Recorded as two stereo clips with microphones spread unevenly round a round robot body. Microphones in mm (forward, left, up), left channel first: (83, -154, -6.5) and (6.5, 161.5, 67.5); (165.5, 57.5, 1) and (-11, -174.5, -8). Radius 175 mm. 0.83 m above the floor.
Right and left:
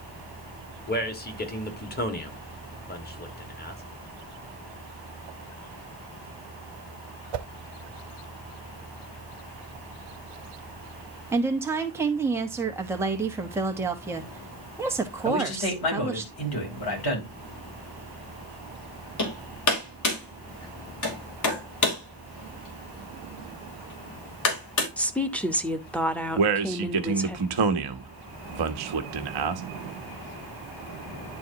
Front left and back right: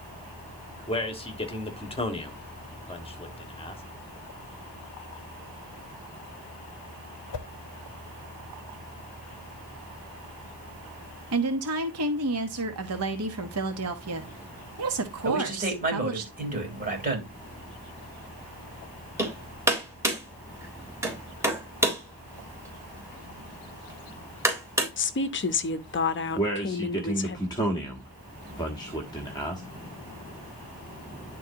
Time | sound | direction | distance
0.9 | a man speaking | 20° right | 1.7 m
7.3 | a whoosh | 95° left | 0.8 m
11.3 | a woman speaking | 165° right | 1.0 m
15.2 | a man speaking | 65° right | 4 m
19.2 | hammering | 45° right | 3.5 m
25.0 | a woman speaking | 5° left | 0.9 m
26.4 | a man speaking | 130° left | 1.1 m